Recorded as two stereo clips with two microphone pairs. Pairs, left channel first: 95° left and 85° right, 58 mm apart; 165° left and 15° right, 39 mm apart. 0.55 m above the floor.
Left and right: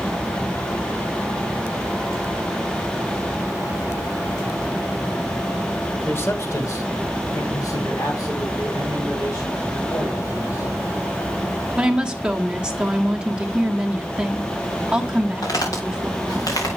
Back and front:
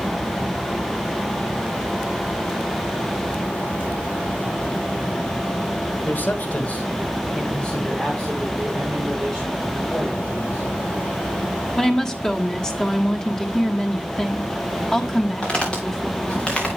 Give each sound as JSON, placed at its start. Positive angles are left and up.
{"t": 6.0, "sound": "a man speaking", "azimuth_deg": 145, "distance_m": 1.5}
{"t": 11.8, "sound": "a woman speaking", "azimuth_deg": -140, "distance_m": 1.2}
{"t": 15.4, "sound": "footsteps", "azimuth_deg": 100, "distance_m": 6.0}